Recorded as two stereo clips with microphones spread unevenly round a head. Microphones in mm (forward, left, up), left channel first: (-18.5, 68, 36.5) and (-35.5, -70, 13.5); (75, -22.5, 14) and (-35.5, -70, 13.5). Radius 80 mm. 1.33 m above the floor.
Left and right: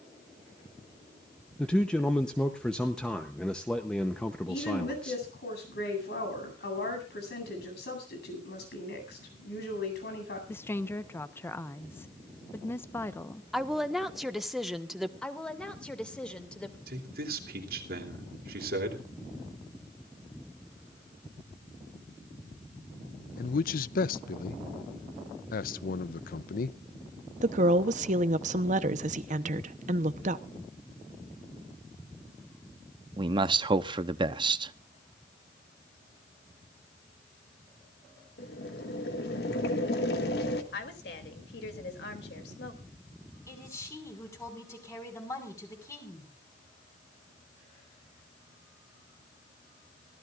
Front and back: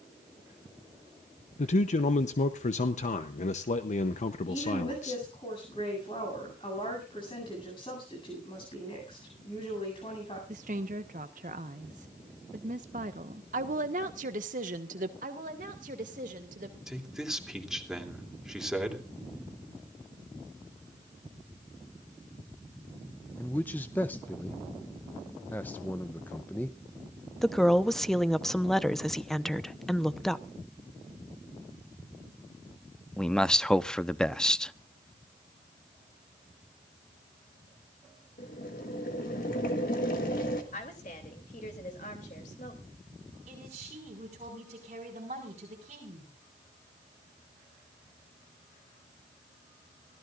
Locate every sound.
1.6 s a man speaking: straight ahead, 0.8 m
4.5 s a woman speaking: 85° left, 8.5 m
10.5 s a woman speaking: 160° left, 1.1 m
13.5 s a woman speaking: straight behind, 1.4 m
15.2 s a woman speaking: 170° left, 2 m
16.9 s a man speaking: 70° right, 3 m
23.4 s a man speaking: 105° left, 0.6 m
27.4 s a woman speaking: 65° right, 0.9 m
33.2 s a man speaking: 60° right, 0.7 m
38.4 s boiling: 55° left, 1.9 m
40.7 s a woman speaking: 65° left, 3 m
43.5 s a man speaking: 155° left, 5.5 m